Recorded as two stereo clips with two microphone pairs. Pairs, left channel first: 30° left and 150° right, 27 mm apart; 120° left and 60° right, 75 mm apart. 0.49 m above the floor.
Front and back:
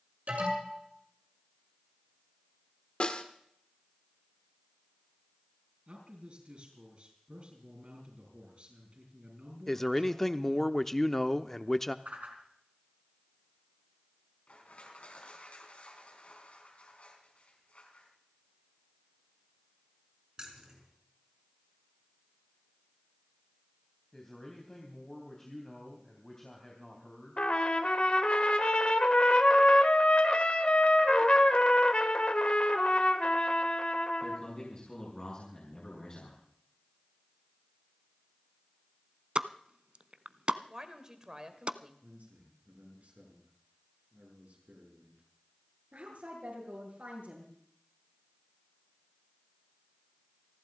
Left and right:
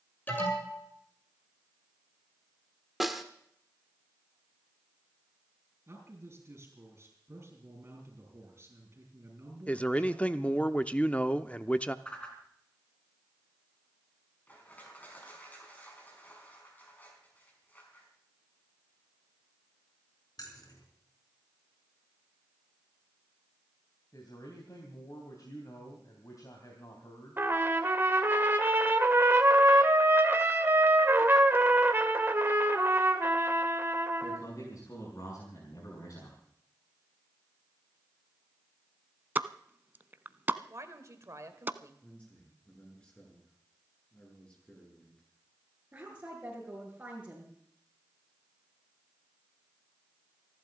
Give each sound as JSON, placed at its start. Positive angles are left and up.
{"t": 0.3, "sound": "an alarm", "azimuth_deg": -175, "distance_m": 8.0}
{"t": 3.0, "sound": "a snare drum", "azimuth_deg": 30, "distance_m": 1.5}
{"t": 5.9, "sound": "a man speaking", "azimuth_deg": -110, "distance_m": 7.5}
{"t": 9.7, "sound": "a man speaking", "azimuth_deg": 85, "distance_m": 0.7}
{"t": 12.1, "sound": "a whoosh", "azimuth_deg": -165, "distance_m": 3.5}
{"t": 14.5, "sound": "crushing", "azimuth_deg": 55, "distance_m": 5.0}
{"t": 20.4, "sound": "keys jangling", "azimuth_deg": 145, "distance_m": 4.0}
{"t": 24.1, "sound": "a man speaking", "azimuth_deg": 100, "distance_m": 3.0}
{"t": 27.4, "sound": "a trumpet", "azimuth_deg": -5, "distance_m": 1.7}
{"t": 34.2, "sound": "a man speaking", "azimuth_deg": 90, "distance_m": 5.5}
{"t": 39.4, "sound": "a pop", "azimuth_deg": -115, "distance_m": 0.6}
{"t": 40.7, "sound": "a woman speaking", "azimuth_deg": -95, "distance_m": 2.0}
{"t": 42.0, "sound": "a man speaking", "azimuth_deg": -165, "distance_m": 8.5}
{"t": 45.9, "sound": "a woman speaking", "azimuth_deg": -130, "distance_m": 8.5}